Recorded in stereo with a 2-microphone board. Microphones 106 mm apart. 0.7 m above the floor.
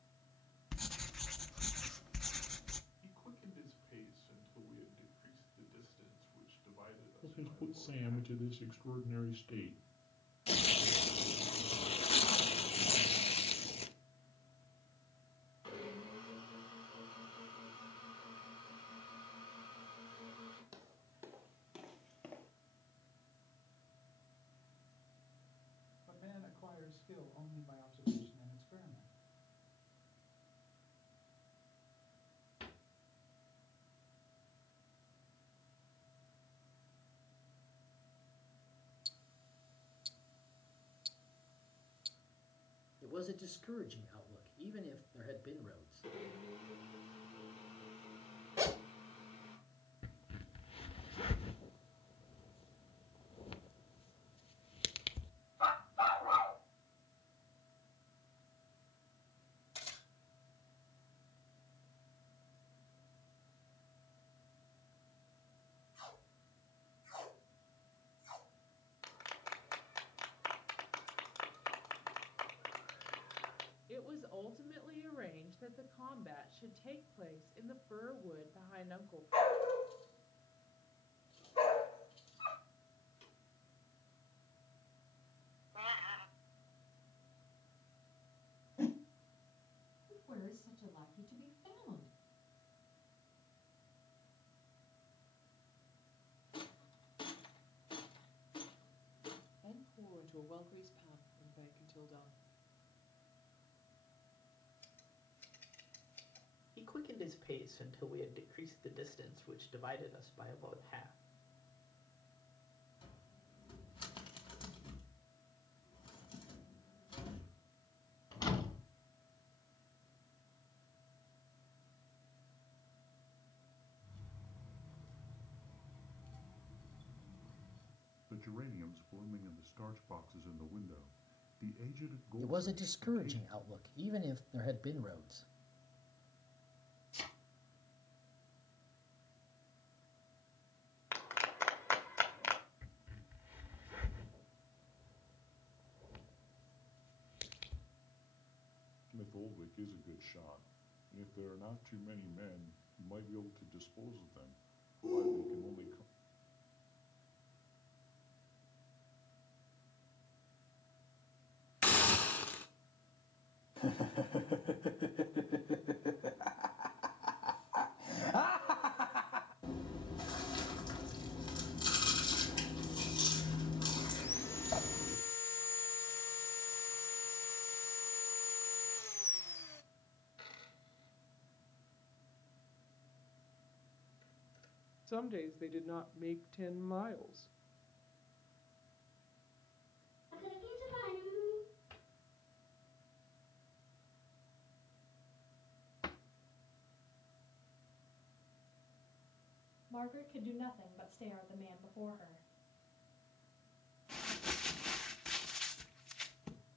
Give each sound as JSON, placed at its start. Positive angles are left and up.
{"t": 0.7, "sound": "writing", "side_deg": 5, "distance_m": 0.7}
{"t": 3.0, "sound": "a man speaking", "side_deg": 60, "distance_m": 4.5}
{"t": 7.2, "sound": "a man speaking", "side_deg": 60, "distance_m": 1.6}
{"t": 10.5, "sound": "tearing paper", "side_deg": 70, "distance_m": 0.5}
{"t": 15.6, "sound": "a blender", "side_deg": 50, "distance_m": 4.0}
{"t": 20.7, "sound": "footsteps", "side_deg": -30, "distance_m": 1.4}
{"t": 26.1, "sound": "a man speaking", "side_deg": 65, "distance_m": 3.5}
{"t": 28.1, "sound": "a snare drum", "side_deg": 55, "distance_m": 1.5}
{"t": 32.6, "sound": "a cupboard door", "side_deg": 65, "distance_m": 3.0}
{"t": 39.0, "sound": "ticking", "side_deg": -55, "distance_m": 0.5}
{"t": 43.0, "sound": "a man speaking", "side_deg": 10, "distance_m": 2.5}
{"t": 46.0, "sound": "a blender", "side_deg": 85, "distance_m": 3.5}
{"t": 48.6, "sound": "a zipper", "side_deg": -30, "distance_m": 1.3}
{"t": 50.0, "sound": "a crack", "side_deg": 60, "distance_m": 0.6}
{"t": 55.6, "sound": "a dog barking", "side_deg": 45, "distance_m": 1.5}
{"t": 59.8, "sound": "a camera shutter", "side_deg": 75, "distance_m": 6.5}
{"t": 66.0, "sound": "tape being pulled", "side_deg": 50, "distance_m": 3.5}
{"t": 69.0, "sound": "a clap", "side_deg": 35, "distance_m": 1.9}
{"t": 73.9, "sound": "a woman speaking", "side_deg": -5, "distance_m": 1.0}
{"t": 79.3, "sound": "a dog barking", "side_deg": 60, "distance_m": 1.3}
{"t": 83.2, "sound": "tapping", "side_deg": 85, "distance_m": 5.5}
{"t": 85.8, "sound": "a cat meowing", "side_deg": -65, "distance_m": 0.7}
{"t": 88.8, "sound": "a whoosh", "side_deg": 25, "distance_m": 0.9}
{"t": 90.1, "sound": "a woman speaking", "side_deg": 55, "distance_m": 4.5}
{"t": 96.5, "sound": "a rattle", "side_deg": 50, "distance_m": 0.9}
{"t": 99.6, "sound": "a woman speaking", "side_deg": 60, "distance_m": 1.7}
{"t": 104.8, "sound": "scissors", "side_deg": 15, "distance_m": 1.2}
{"t": 106.8, "sound": "a man speaking", "side_deg": 40, "distance_m": 2.0}
{"t": 113.0, "sound": "a cupboard door", "side_deg": 55, "distance_m": 2.5}
{"t": 118.3, "sound": "a door slam", "side_deg": 40, "distance_m": 3.0}
{"t": 124.0, "sound": "keys jangling", "side_deg": 10, "distance_m": 2.0}
{"t": 128.3, "sound": "a man speaking", "side_deg": -30, "distance_m": 1.1}
{"t": 132.4, "sound": "a man speaking", "side_deg": -40, "distance_m": 0.7}
{"t": 137.1, "sound": "a thud", "side_deg": 75, "distance_m": 2.5}
{"t": 141.1, "sound": "a clap", "side_deg": 20, "distance_m": 1.6}
{"t": 142.8, "sound": "a crack", "side_deg": -15, "distance_m": 1.5}
{"t": 149.1, "sound": "a man speaking", "side_deg": 40, "distance_m": 1.3}
{"t": 155.0, "sound": "a shout", "side_deg": 40, "distance_m": 2.5}
{"t": 161.8, "sound": "a hiss", "side_deg": 15, "distance_m": 0.9}
{"t": 163.8, "sound": "laughter", "side_deg": 55, "distance_m": 1.1}
{"t": 169.6, "sound": "chewing", "side_deg": 45, "distance_m": 1.3}
{"t": 174.2, "sound": "sawing", "side_deg": 25, "distance_m": 0.5}
{"t": 180.4, "sound": "a dropped coin", "side_deg": 50, "distance_m": 1.6}
{"t": 185.1, "sound": "a woman speaking", "side_deg": 10, "distance_m": 0.8}
{"t": 190.3, "sound": "singing", "side_deg": 85, "distance_m": 6.5}
{"t": 191.9, "sound": "a cupboard door", "side_deg": 30, "distance_m": 2.5}
{"t": 196.0, "sound": "a cupboard door", "side_deg": 40, "distance_m": 0.5}
{"t": 199.9, "sound": "a woman speaking", "side_deg": 75, "distance_m": 4.0}
{"t": 204.1, "sound": "crumpling", "side_deg": 5, "distance_m": 0.9}